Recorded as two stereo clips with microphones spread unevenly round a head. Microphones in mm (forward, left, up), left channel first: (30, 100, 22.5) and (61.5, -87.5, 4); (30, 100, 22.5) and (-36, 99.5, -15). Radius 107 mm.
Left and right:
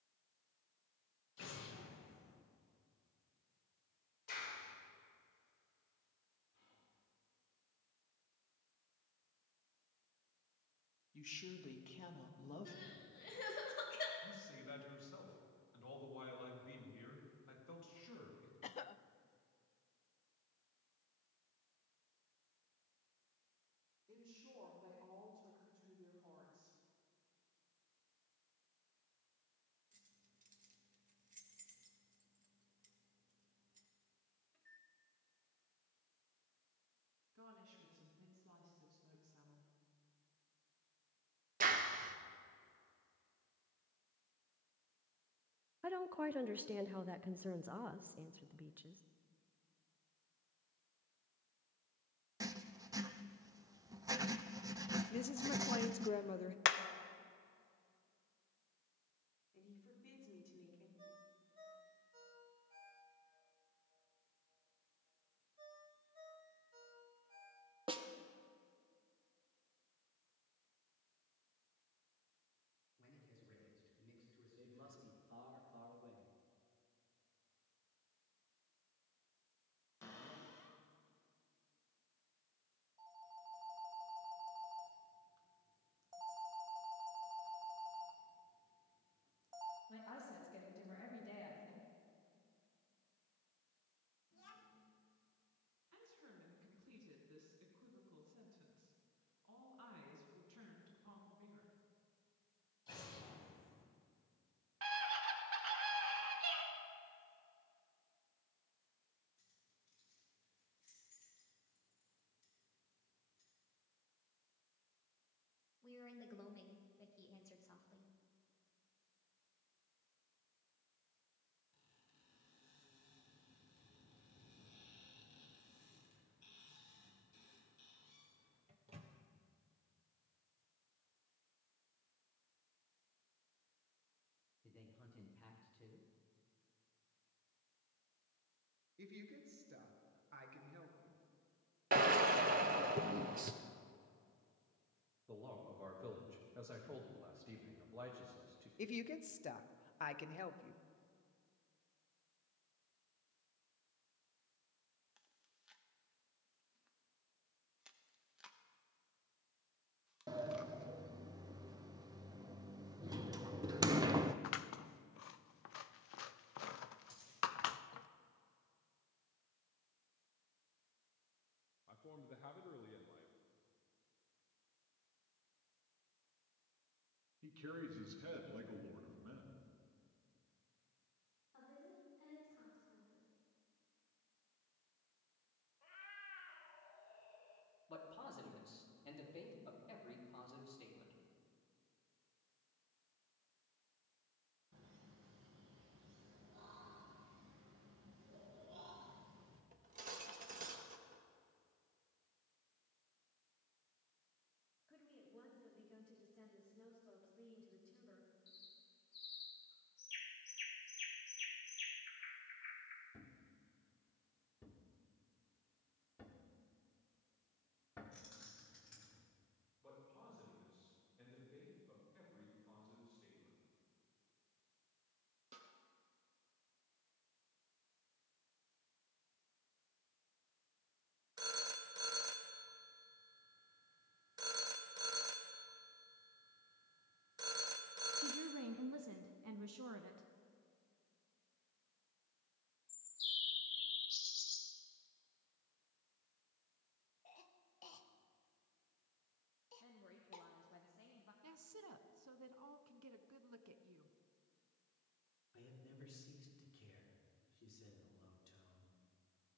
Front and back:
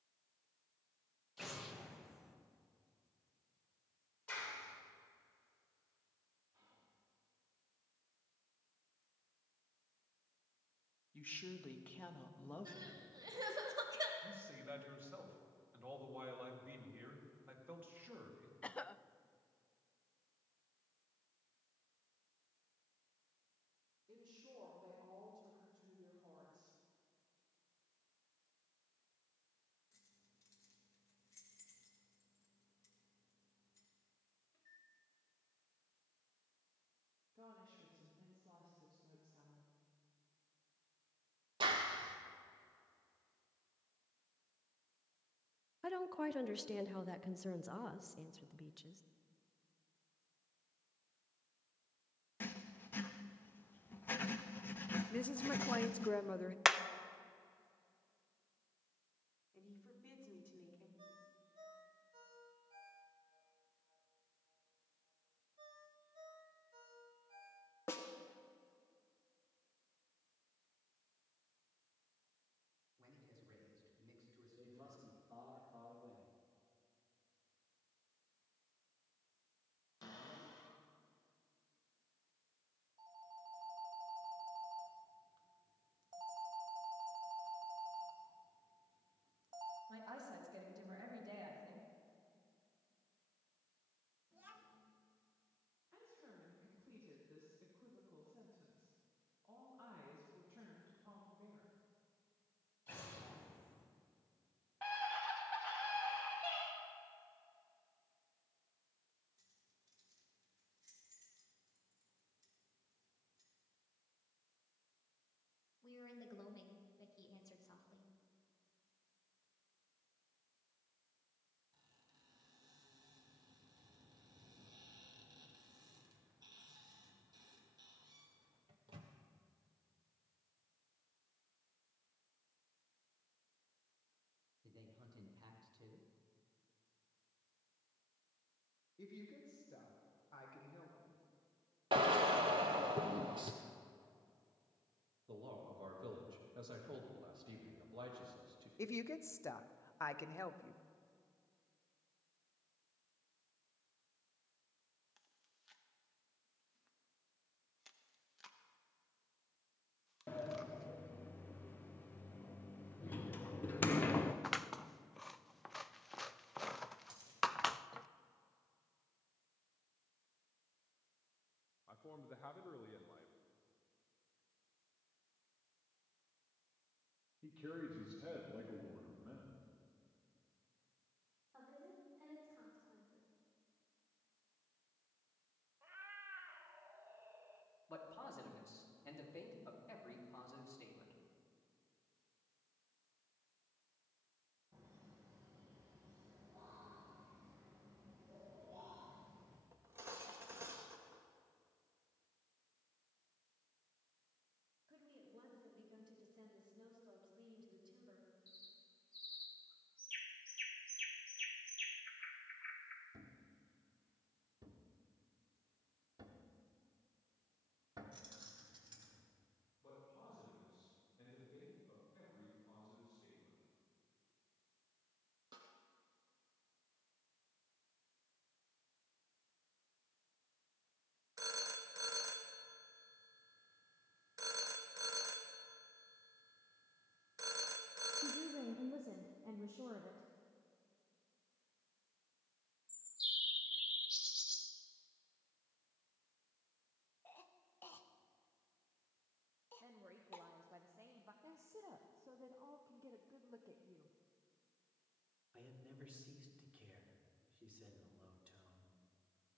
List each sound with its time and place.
1.4 s an explosion: 85° left, 1.9 m
4.3 s a clap: 65° left, 5.5 m
6.5 s whispering: 140° left, 6 m
11.1 s a woman speaking: 55° left, 1.9 m
12.7 s crying: 140° left, 2.0 m
14.2 s a man speaking: 115° left, 3 m
18.6 s a cough: 50° left, 0.5 m
24.1 s a woman speaking: 150° right, 5.5 m
29.9 s keys jangling: 30° right, 1.6 m
34.5 s a microwave: 15° left, 3.5 m
37.4 s a woman speaking: 110° right, 2 m
41.6 s a clap: 130° right, 0.7 m
45.8 s a woman speaking: straight ahead, 0.6 m
52.4 s writing: 10° right, 0.6 m
55.1 s a woman speaking: 45° left, 0.8 m
56.6 s hammering: 85° left, 0.8 m
59.5 s a woman speaking: 60° left, 4 m
61.0 s a ringtone: 150° right, 2.0 m
67.9 s a snare drum: 15° right, 1.0 m
73.0 s a man speaking: 150° left, 5 m
74.6 s a man speaking: 110° right, 3 m
80.0 s a cupboard door: 25° left, 2.5 m
83.0 s a phone ringing: 150° right, 0.9 m
89.9 s a woman speaking: 165° left, 3 m
94.3 s a child speaking: 110° left, 3 m
95.9 s a woman speaking: 100° right, 2.5 m
102.9 s an explosion: 35° left, 3.5 m
104.8 s a scream: 75° right, 2.5 m
109.4 s keys jangling: 150° left, 4.5 m
115.8 s a woman speaking: 25° left, 2.5 m
121.7 s a squeak: 150° left, 3 m
128.7 s a microwave: 145° right, 0.9 m
134.6 s a man speaking: 175° right, 1.7 m
139.0 s a woman speaking: 45° right, 2 m
141.9 s a drill: 130° right, 0.7 m
145.3 s a man speaking: 160° right, 2 m
148.8 s a woman speaking: 45° left, 0.9 m
155.2 s chewing: 10° left, 1.0 m
160.3 s a sliding door: 10° right, 0.5 m
164.4 s scissors: 85° left, 0.5 m
167.1 s a dropped coin: 165° left, 4.5 m
171.9 s a man speaking: 55° left, 1.0 m
177.4 s a man speaking: 85° right, 2.0 m
181.5 s a woman speaking: 110° left, 4.5 m
185.8 s a cat meowing: 105° left, 1.4 m
187.9 s a man speaking: 40° left, 3.5 m
194.7 s laughter: 115° right, 2.5 m
199.7 s cutlery clinking: 90° right, 1.1 m
204.9 s a woman speaking: 175° right, 4 m
208.5 s a bird: 65° left, 3 m
213.1 s a thud: 155° left, 1.4 m
218.1 s keys jangling: 175° right, 2 m
219.8 s a man speaking: 15° left, 7.5 m
225.5 s a snare drum: 140° right, 1.1 m
231.4 s a phone ringing: 135° right, 0.6 m
238.2 s a woman speaking: 100° right, 0.6 m
242.9 s a bird: 90° left, 2.0 m
247.2 s a cough: 50° left, 1.5 m
249.8 s a woman speaking: 115° left, 1.2 m
251.4 s a woman speaking: 95° right, 0.9 m
255.5 s a man speaking: 105° left, 4 m